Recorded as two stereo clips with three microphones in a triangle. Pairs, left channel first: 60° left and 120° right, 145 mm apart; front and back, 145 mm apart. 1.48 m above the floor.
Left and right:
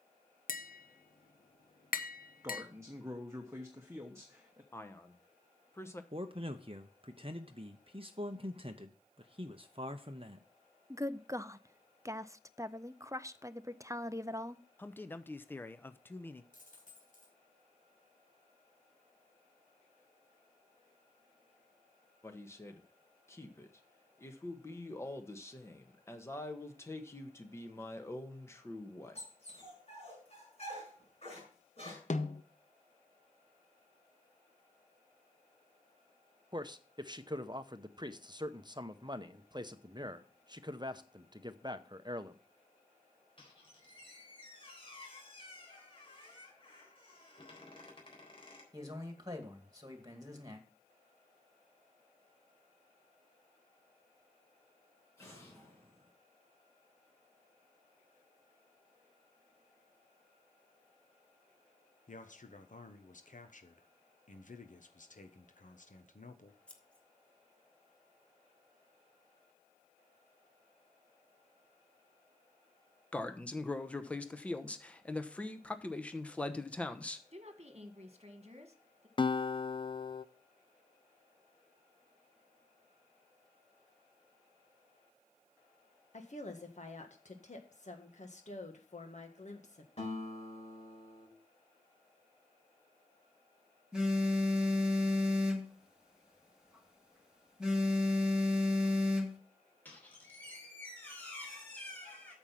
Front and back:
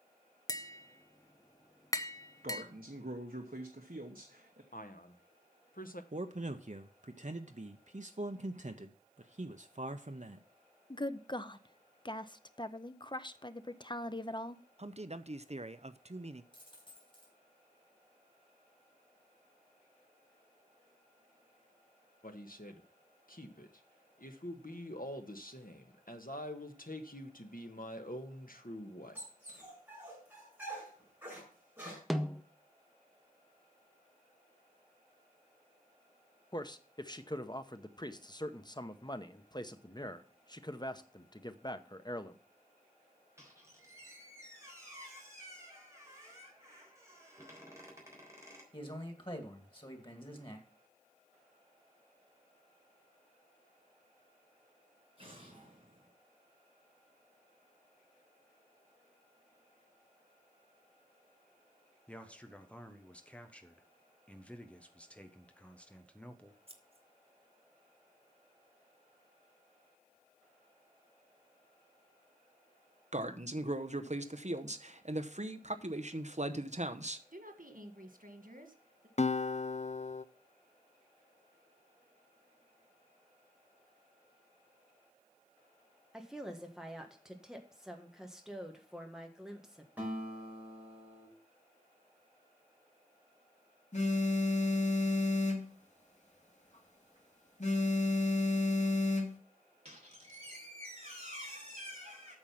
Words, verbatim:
Gardens and groves replaced the fields, and Ion, for his Poor Pinocchio pretended to be peaceful and contented, but he was far from that. Good God, gasped Beverly, crushed by the brutality of it all. Humpty Dumpty's theory of two meanings. But he said, keep it. It will be all the same, as I will take you to be my own true wife. Of course, if she could have offered the priest a certain sum of money in place of the mirror, she could have asked them to give back her heirloom. He is only a claiborne, so he bends his neck. The Ostrogoth army was captured, and Vitiges was taken to Constantinople. Gardens and groves replaced the fields, and the free population fled to the towns. Do not be angry, strangers. I feel as if I ought to tip some custode for my glimpse of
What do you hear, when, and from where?
0.5 s tapping: 65° left, 0.8 m
2.4 s a man speaking: 170° left, 1.1 m
4.7 s a man speaking: 15° right, 1.1 m
6.1 s a man speaking: 160° right, 0.6 m
10.9 s a woman speaking: 50° right, 0.6 m
14.8 s a man speaking: 135° left, 0.6 m
16.5 s a dropped coin: 55° left, 3.5 m
22.2 s a man speaking: 10° right, 1.3 m
29.1 s a dog barking: 105° left, 6 m
32.1 s a snare drum: 90° left, 0.8 m
36.5 s a man speaking: 60° right, 0.8 m
43.4 s a squeak: 110° left, 3.5 m
48.7 s a man speaking: 55° right, 2 m
55.2 s an explosion: 130° left, 4.5 m
62.1 s a man speaking: 80° left, 1.0 m
66.7 s scissors: 140° left, 1.4 m
73.1 s a man speaking: 140° left, 0.9 m
77.3 s a woman speaking: 160° right, 1.6 m
79.2 s a guitar: 15° left, 0.5 m
86.1 s a woman speaking: 95° left, 1.7 m
90.0 s a guitar: 100° left, 5 m
93.9 s a phone buzzing: 35° right, 1.9 m
99.8 s a squeak: 135° left, 3 m